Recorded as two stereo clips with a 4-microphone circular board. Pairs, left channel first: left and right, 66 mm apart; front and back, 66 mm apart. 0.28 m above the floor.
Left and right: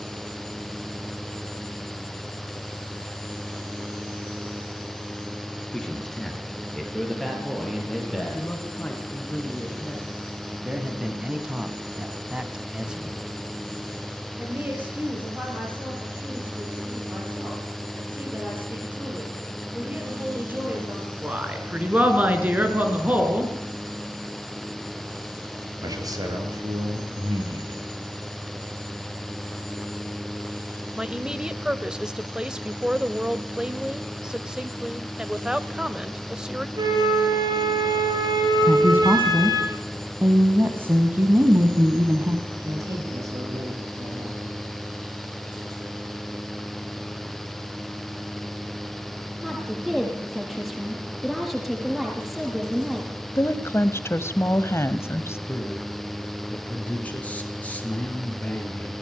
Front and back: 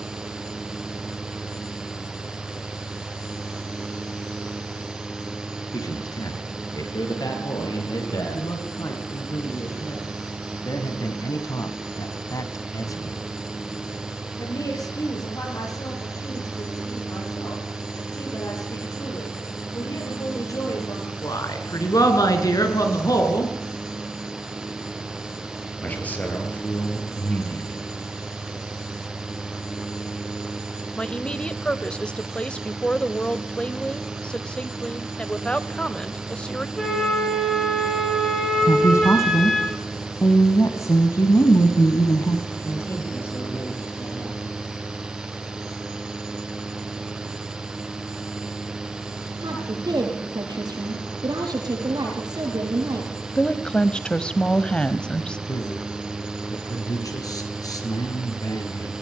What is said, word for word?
Piece of snack. If there's a fat boy in this bed, he must fight including his head. If there had been any talk about the facts of Esme. Let me excuse upon myself the things which please myself. See that I speak truly. For here the holy joys of... Why, pretty well, my dear, upon the whole. I shall set out for you. Mm. My immediate purpose is to place before the world plainly, succinctly, and without comment a series... Happy as possible, and yet so you know more than you even have. God forbid, said Tristram, that I should take the life of so great a knight. Philip clenched her small hands and stood. The prodigious, slang bang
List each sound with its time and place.
5.7 s a man speaking: 5° left, 4 m; by 8.4 s straight ahead, 8 m
8.3 s a man speaking: 20° left, 3 m
10.5 s a man speaking: 15° right, 2.5 m
14.4 s a woman speaking: 25° right, 8 m
21.2 s a woman speaking: 25° right, 4 m
25.8 s a man speaking: 65° right, 5.5 m
31.0 s a woman speaking: 30° right, 1.0 m
36.8 s a flute: 85° right, 7 m
38.6 s a woman speaking: 35° right, 1.9 m
42.5 s a woman speaking: 55° right, 8.5 m
49.4 s a woman speaking: 175° right, 7.5 m
53.4 s a woman speaking: 70° left, 1.4 m
55.5 s a man speaking: 25° left, 5 m